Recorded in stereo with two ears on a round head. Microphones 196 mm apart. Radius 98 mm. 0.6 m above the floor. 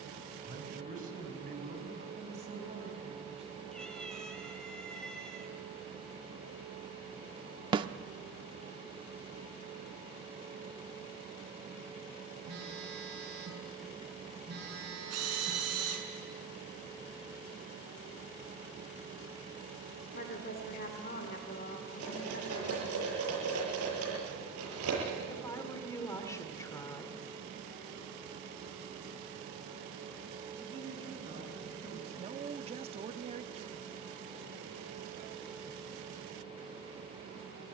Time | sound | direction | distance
0.4 | a man speaking | 45° right (ahead or behind) | 3.5 m
2.1 | a woman speaking | 30° right (ahead or behind) | 5 m
3.7 | a cat meowing | 5° left (ahead or behind) | 3 m
7.7 | a snare drum | 20° right (ahead or behind) | 0.6 m
12.5 | a phone buzzing | 50° right (ahead or behind) | 7 m
15.1 | a drill | 80° right | 6.5 m
20.1 | a woman speaking | 45° left (ahead or behind) | 1.5 m
22.0 | cutlery clinking | 75° right (ahead or behind) | 8.5 m
25.3 | a woman speaking | 15° left (ahead or behind) | 2 m
30.6 | a woman speaking | 25° right (ahead or behind) | 6 m
32.2 | a woman speaking | 30° right (ahead or behind) | 0.7 m